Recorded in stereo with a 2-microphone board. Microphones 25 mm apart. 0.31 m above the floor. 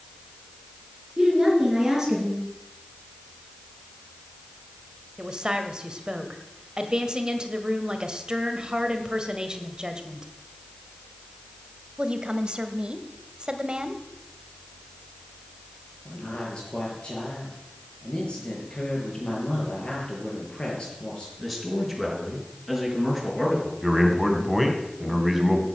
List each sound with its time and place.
1.2 s a woman speaking: 15° right (ahead or behind), 5.5 m
5.2 s a woman speaking: 30° right (ahead or behind), 1.6 m
12.0 s a woman speaking: 35° right (ahead or behind), 1.2 m
16.1 s a woman speaking: 45° left (ahead or behind), 5.5 m
21.4 s a man speaking: centre (ahead or behind), 4.5 m
23.8 s a man speaking: 10° right (ahead or behind), 2.5 m